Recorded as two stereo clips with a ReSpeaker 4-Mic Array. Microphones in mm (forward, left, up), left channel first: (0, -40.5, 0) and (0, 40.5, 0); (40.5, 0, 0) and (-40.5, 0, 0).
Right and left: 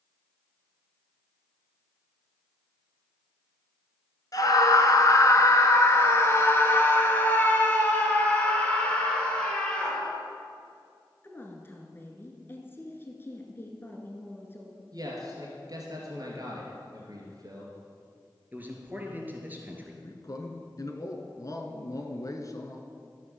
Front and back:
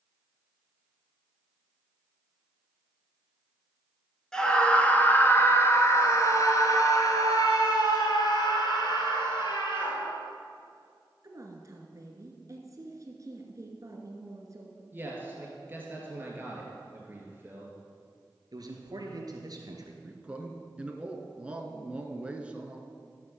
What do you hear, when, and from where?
4.3 s a scream: 80° right, 1.8 m; by 10.2 s 10° right, 4 m
11.2 s a woman speaking: 145° right, 2 m
14.9 s a man speaking: 115° left, 2.5 m
18.5 s a man speaking: 155° left, 2 m
20.0 s a man speaking: 110° right, 1.6 m